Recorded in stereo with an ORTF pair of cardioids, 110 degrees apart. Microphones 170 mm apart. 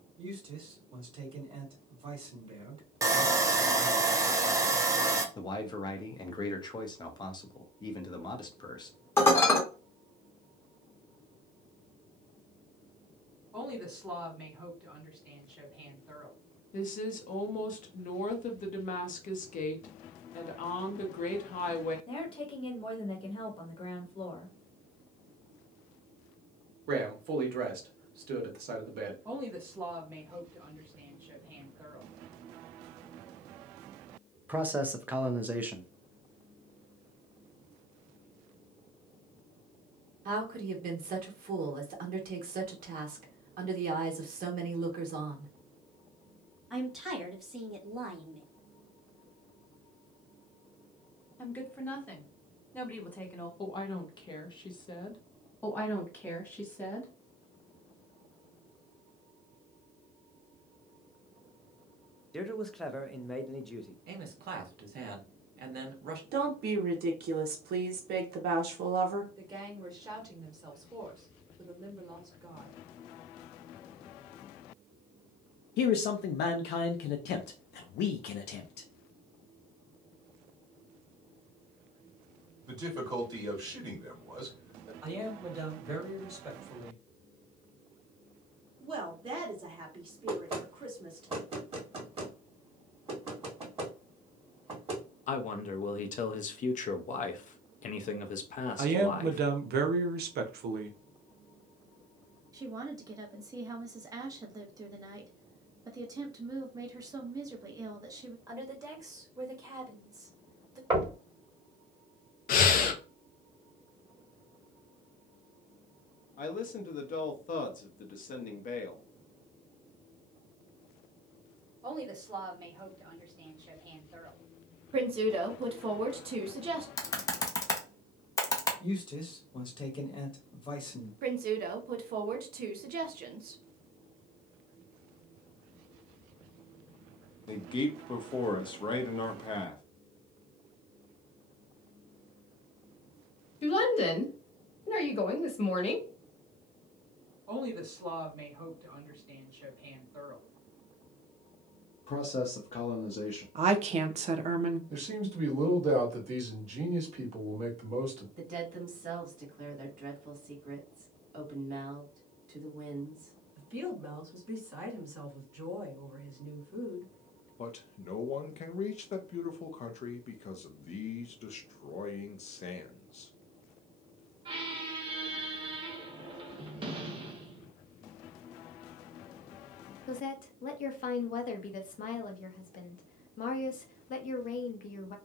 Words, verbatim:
Eustace was taken at Weissenberg. The wide variety and greater choice now possible, even to the modest purse. Only the Slav may hope to understand Chopin thoroughly. This is almost north of the Damascus Gate and on the Great Highway. They're taking in more than they can help on the ground floor. Ram, fully dressed, stood at the side of the bed. Only the Slav may hope to understand Chopin thoroughly. Process of colonization. How could he have been such a fool as to undertake such a task under the eyes of so many lookers-on? I'm tired of seeing it lying there. I'm good for nothing. Nobody will take it all. Oh, I don't care, she said. Oh, I don't care, she said. Deirdre was clever in maidenly duty. Amos clasped his hand, and then rushed... Don't be ridiculous, please, begged the bashful lover. The gang were shouting themselves hoarse for the Limberlost guard. Here is something mankind can attempt, that we can attempt. The difficulty of shooting them was... I am, madame, very respectfully. Well, that is a happy spirit for Christmas time. I wonder, will he tell his future wife anything of his past I am, life? Madame, very respectfully. She wanted to get up and see how Missus Ashe had lived through the night, but the attempt to move made her so miserably ill that she... Under the decks were the cabins. The... I listened to the dull thuds of the descending bale. Only the Slav may hope to understand Chopin thoroughly. Prince Udo put forward two suggestions. Eustace was taken at Weissen. Prince Udo put forward two suggestions. They gaped before us, right in our path. To London? And are you going this morning? Only the Slav may hope to understand Chopin thoroughly. Process of colonization. I can't, said Ermin. There seems to be little doubt that these ingenious people will make the most of... The dead themselves declare their dreadful secrets, open-mouthed to the winds. The field mouse was beside himself with joy over his new food. But no one can reach that beautiful country because of these destroying sands. Cosette, let your fine weather be the smile of your husband. Marius, let your rain be your...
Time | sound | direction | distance
0.2 | a man speaking | 30° right | 1.6 m
3.0 | sawing | 15° right | 0.6 m
5.3 | a man speaking | 25° left | 0.8 m
9.2 | dishes clattering | 15° left | 1.0 m
13.5 | a woman speaking | 15° right | 1.7 m
16.7 | a woman speaking | 50° left | 0.8 m
22.1 | a woman speaking | 30° left | 1.1 m
26.9 | a man speaking | 65° right | 1.1 m
29.2 | a woman speaking | 15° right | 0.8 m
34.5 | a man speaking | 10° right | 0.6 m
40.2 | a woman speaking | 55° right | 1.3 m
46.7 | a woman speaking | straight ahead | 1.4 m
51.4 | a woman speaking | 10° left | 1.0 m
53.6 | a woman speaking | 25° left | 0.7 m
55.6 | a woman speaking | 10° left | 1.3 m
62.3 | a man speaking | straight ahead | 0.6 m
64.1 | a man speaking | 60° right | 1.1 m
66.3 | a woman speaking | 65° right | 0.8 m
69.4 | a woman speaking | 20° right | 1.5 m
75.8 | a man speaking | 70° left | 0.5 m
82.7 | a man speaking | 20° right | 1.6 m
85.0 | a man speaking | 20° right | 1.6 m
88.8 | a woman speaking | 30° right | 1.4 m
90.3 | knocking | 35° right | 1.6 m
95.3 | a man speaking | 45° left | 0.6 m
98.8 | a man speaking | 65° right | 0.7 m
102.5 | a woman speaking | 20° right | 1.0 m
108.5 | a woman speaking | 20° right | 1.6 m
110.9 | knocking | 20° right | 1.7 m
112.5 | breathing | 55° left | 0.5 m
116.4 | a man speaking | 50° left | 0.7 m
121.8 | a woman speaking | 25° right | 1.5 m
124.9 | a woman speaking | 30° right | 0.8 m
127.0 | typing on a keyboard | 20° left | 0.7 m
128.8 | a man speaking | 25° left | 1.1 m
131.2 | a woman speaking | 60° right | 0.8 m
137.5 | a man speaking | 30° left | 0.8 m
143.6 | a woman speaking | 35° left | 1.1 m
147.5 | a woman speaking | 15° right | 1.8 m
152.1 | a man speaking | 40° left | 0.8 m
153.6 | a woman speaking | 40° right | 0.6 m
154.9 | a man speaking | 40° right | 1.4 m
158.4 | a woman speaking | 50° right | 1.6 m
163.6 | a woman speaking | 15° right | 1.8 m
167.6 | a man speaking | 40° left | 0.5 m
174.4 | a squeak | 30° right | 0.9 m
180.1 | a woman speaking | 50° left | 0.8 m